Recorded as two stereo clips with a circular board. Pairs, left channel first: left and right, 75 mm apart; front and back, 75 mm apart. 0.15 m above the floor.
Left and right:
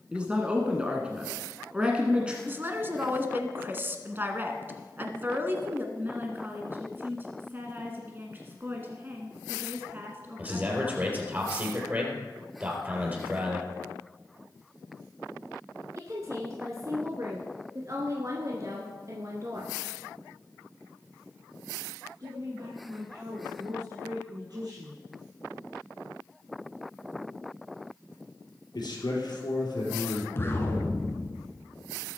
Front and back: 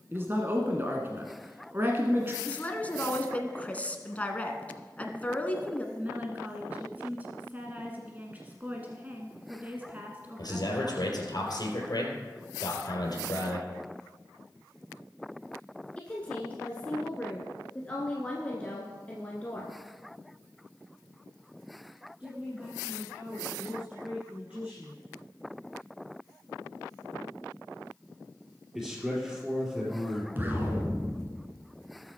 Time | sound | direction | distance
0.1 | a man speaking | 155° right | 1.3 m
2.5 | a woman speaking | 55° right | 1.3 m
6.0 | a woman speaking | 130° right | 1.4 m
10.4 | a man speaking | 25° right | 4 m
16.0 | a woman speaking | 70° right | 1.6 m
22.2 | a woman speaking | 105° right | 3.5 m
28.8 | a man speaking | 100° left | 4 m
30.4 | an explosion | 130° left | 2 m